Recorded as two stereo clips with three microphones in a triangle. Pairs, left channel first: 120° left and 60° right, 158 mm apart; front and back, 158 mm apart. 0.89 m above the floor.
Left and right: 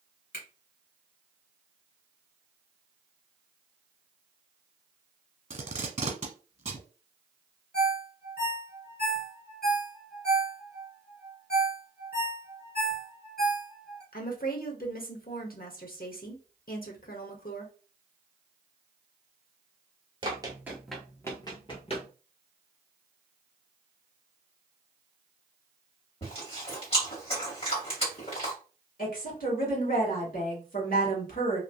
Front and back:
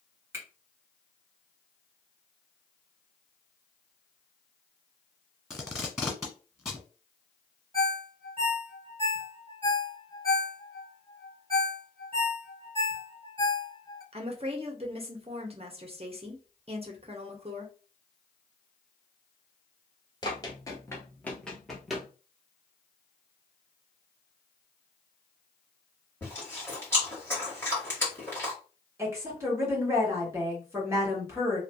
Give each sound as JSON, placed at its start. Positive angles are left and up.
{"t": 0.3, "sound": "a finger snap", "azimuth_deg": 105, "distance_m": 1.8}
{"t": 5.5, "sound": "tape being pulled", "azimuth_deg": -90, "distance_m": 1.1}
{"t": 7.7, "sound": "a ringtone", "azimuth_deg": 125, "distance_m": 1.2}
{"t": 14.1, "sound": "a woman speaking", "azimuth_deg": 130, "distance_m": 0.7}
{"t": 20.2, "sound": "running footsteps", "azimuth_deg": -40, "distance_m": 1.0}
{"t": 26.2, "sound": "chewing", "azimuth_deg": 75, "distance_m": 1.9}
{"t": 29.0, "sound": "a woman speaking", "azimuth_deg": 110, "distance_m": 1.5}